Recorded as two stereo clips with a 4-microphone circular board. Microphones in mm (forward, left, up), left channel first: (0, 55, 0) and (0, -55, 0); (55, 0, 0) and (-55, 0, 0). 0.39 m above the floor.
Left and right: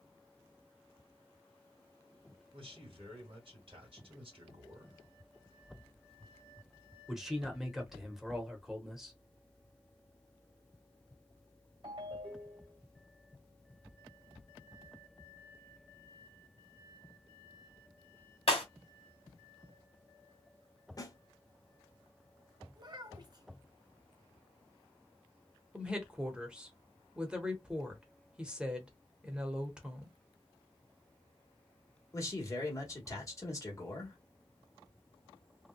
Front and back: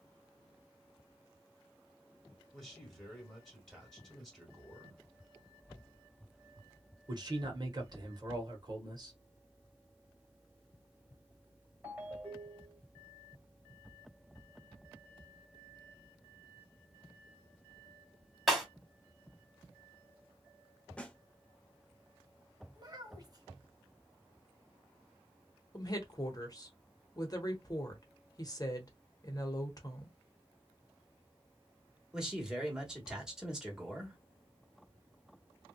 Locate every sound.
2.5 s a man speaking: 85° right, 1.4 m
7.1 s a man speaking: 175° right, 1.0 m
11.8 s a ringtone: 110° right, 1.5 m
18.5 s breaking glass: 95° left, 1.3 m
21.0 s a snare drum: 70° left, 0.6 m
22.8 s a child speaking: 135° right, 1.1 m
25.7 s a woman speaking: 15° right, 0.9 m
32.1 s a man speaking: 100° left, 1.3 m